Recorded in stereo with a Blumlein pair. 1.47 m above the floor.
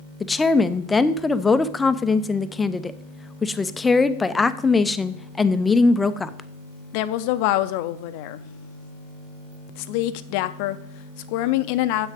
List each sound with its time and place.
0.2 s a woman speaking: 10° left, 0.7 m
6.9 s a woman speaking: 45° left, 0.7 m